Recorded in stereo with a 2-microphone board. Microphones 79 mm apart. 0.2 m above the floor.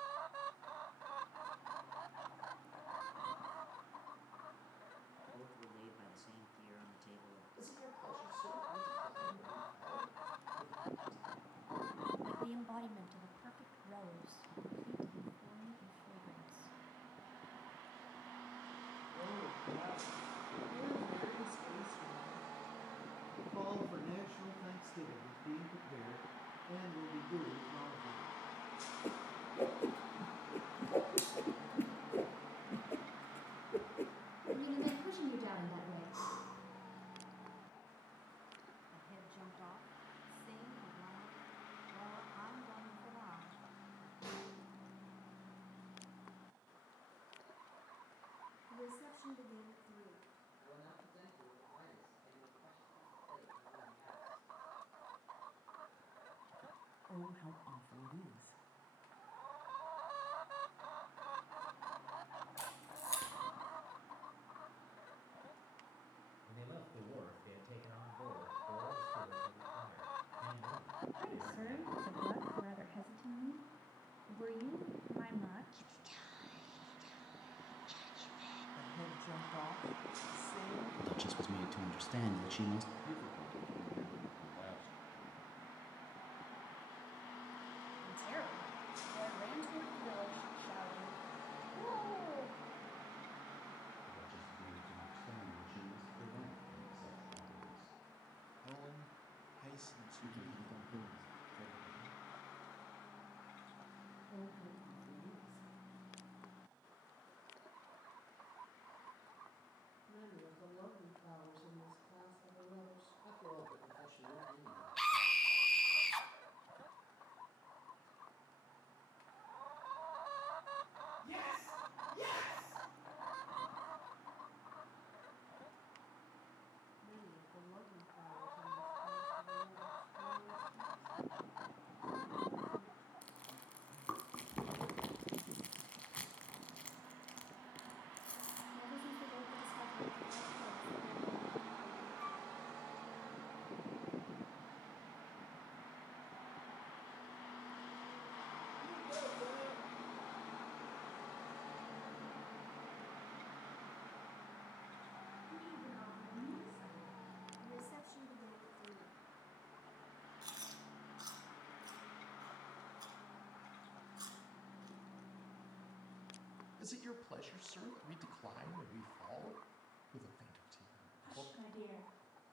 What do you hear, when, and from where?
5.3 s a man speaking: 5° right (ahead or behind), 2.5 m
7.6 s a man speaking: 45° left (ahead or behind), 6 m
12.3 s a woman speaking: 15° right (ahead or behind), 1.1 m
19.1 s a woman speaking: 65° right (ahead or behind), 4 m
23.4 s a man speaking: 20° right (ahead or behind), 1.9 m
29.0 s a whoosh: 25° left (ahead or behind), 1.4 m
34.5 s a woman speaking: 50° right (ahead or behind), 2.5 m
36.1 s breathing: 45° left (ahead or behind), 2 m
38.9 s a woman speaking: 15° right (ahead or behind), 1.6 m
44.2 s a snare drum: 50° left (ahead or behind), 7.5 m
48.7 s a woman speaking: 35° left (ahead or behind), 2.5 m
50.6 s a man speaking: 45° left (ahead or behind), 6 m
57.1 s a woman speaking: 25° left (ahead or behind), 1.1 m
62.6 s a camera shutter: 40° left (ahead or behind), 4 m
66.5 s a man speaking: 45° right (ahead or behind), 3.5 m
71.2 s a woman speaking: 15° right (ahead or behind), 1.0 m
75.7 s whispering: 10° right (ahead or behind), 1.0 m
78.8 s a woman speaking: 30° left (ahead or behind), 1.2 m
81.0 s a man speaking: 5° left (ahead or behind), 1.7 m
83.0 s a man speaking: 20° left (ahead or behind), 1.5 m
88.0 s a woman speaking: 20° left (ahead or behind), 1.3 m
94.1 s a man speaking: 45° left (ahead or behind), 4.5 m
98.6 s a man speaking: 5° left (ahead or behind), 1.0 m
100.2 s a man speaking: 60° right (ahead or behind), 3 m
104.3 s a woman speaking: 45° left (ahead or behind), 3.5 m
110.1 s a woman speaking: 75° left (ahead or behind), 7 m
113.2 s a man speaking: 40° left (ahead or behind), 6.5 m
115.0 s a scream: 5° left (ahead or behind), 1.1 m
121.2 s a shout: 40° left (ahead or behind), 8.5 m
127.0 s a woman speaking: 20° left (ahead or behind), 1.3 m
133.2 s chewing: 15° left (ahead or behind), 1.0 m
138.7 s a woman speaking: 70° right (ahead or behind), 4 m
142.2 s a flute: 5° right (ahead or behind), 1.2 m
148.8 s a child speaking: 70° right (ahead or behind), 4.5 m
155.5 s a woman speaking: 10° right (ahead or behind), 3.5 m
157.6 s a woman speaking: 35° left (ahead or behind), 1.9 m
160.4 s chewing: 60° right (ahead or behind), 1.7 m
166.8 s a man speaking: 5° right (ahead or behind), 1.3 m
171.2 s a woman speaking: 70° left (ahead or behind), 7.5 m